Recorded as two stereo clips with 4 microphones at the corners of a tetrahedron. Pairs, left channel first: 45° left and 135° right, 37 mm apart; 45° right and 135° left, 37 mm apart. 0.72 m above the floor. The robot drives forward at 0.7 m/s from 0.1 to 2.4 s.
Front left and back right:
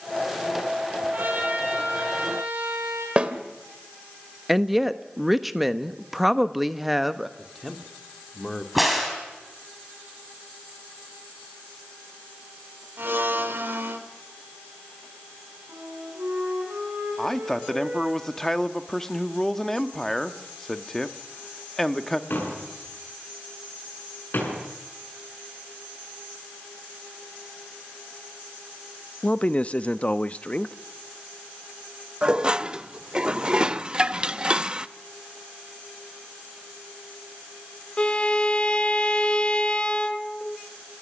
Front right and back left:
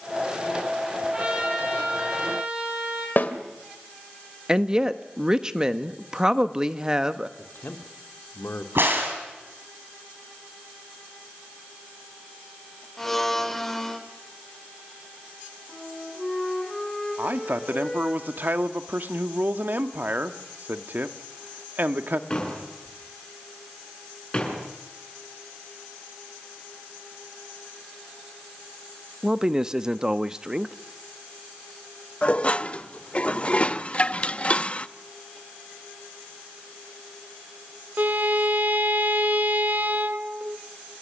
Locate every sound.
1.1 s a trumpet: 170° right, 6.5 m
3.2 s a snare drum: 75° right, 1.7 m
4.5 s a woman speaking: 150° left, 0.8 m
7.4 s a man speaking: 45° right, 1.6 m
8.8 s a crack: 140° left, 4.5 m
13.0 s a blender: 125° right, 1.8 m
15.7 s a flute: 120° right, 7.5 m
17.2 s a man speaking: 125° left, 1.0 m
22.3 s a door slam: 20° left, 6.5 m
29.2 s a man speaking: 75° left, 0.6 m
32.2 s dishes clattering: 80° right, 0.5 m
38.0 s a violin: 105° left, 0.6 m